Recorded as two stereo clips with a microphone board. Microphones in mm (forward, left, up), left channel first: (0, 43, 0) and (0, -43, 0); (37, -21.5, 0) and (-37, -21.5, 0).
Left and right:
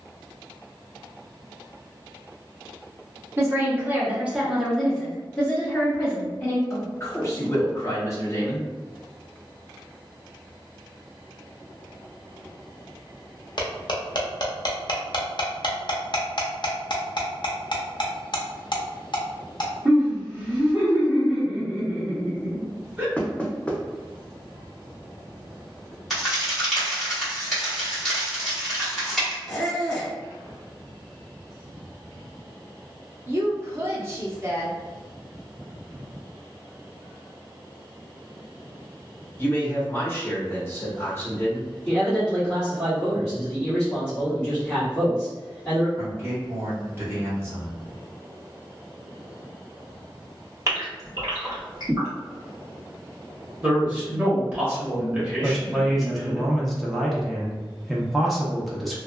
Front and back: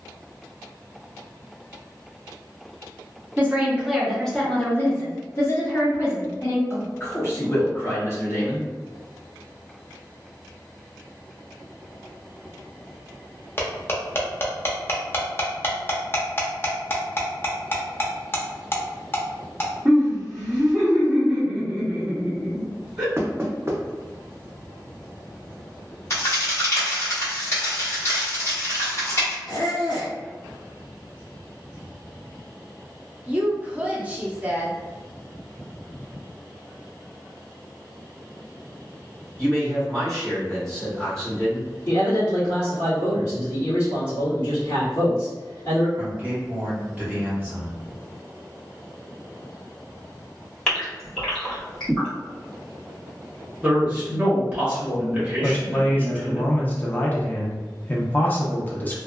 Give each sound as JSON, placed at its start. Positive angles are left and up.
{"t": 3.4, "sound": "a woman speaking", "azimuth_deg": -130, "distance_m": 0.8}
{"t": 6.7, "sound": "a man speaking", "azimuth_deg": 45, "distance_m": 1.2}
{"t": 13.6, "sound": "cutlery clinking", "azimuth_deg": 60, "distance_m": 0.6}
{"t": 19.9, "sound": "laughter", "azimuth_deg": -115, "distance_m": 1.0}
{"t": 23.2, "sound": "knocking", "azimuth_deg": 155, "distance_m": 0.6}
{"t": 26.1, "sound": "a crack", "azimuth_deg": 5, "distance_m": 1.4}
{"t": 29.4, "sound": "a squeak", "azimuth_deg": 10, "distance_m": 1.3}
{"t": 33.3, "sound": "a woman speaking", "azimuth_deg": -120, "distance_m": 0.7}
{"t": 39.4, "sound": "a man speaking", "azimuth_deg": 75, "distance_m": 1.3}
{"t": 41.9, "sound": "a man speaking", "azimuth_deg": 15, "distance_m": 1.2}
{"t": 46.0, "sound": "a man speaking", "azimuth_deg": -130, "distance_m": 1.0}
{"t": 50.7, "sound": "a gasp", "azimuth_deg": -70, "distance_m": 1.6}
{"t": 53.6, "sound": "a man speaking", "azimuth_deg": -135, "distance_m": 1.3}
{"t": 55.4, "sound": "a man speaking", "azimuth_deg": 0, "distance_m": 0.6}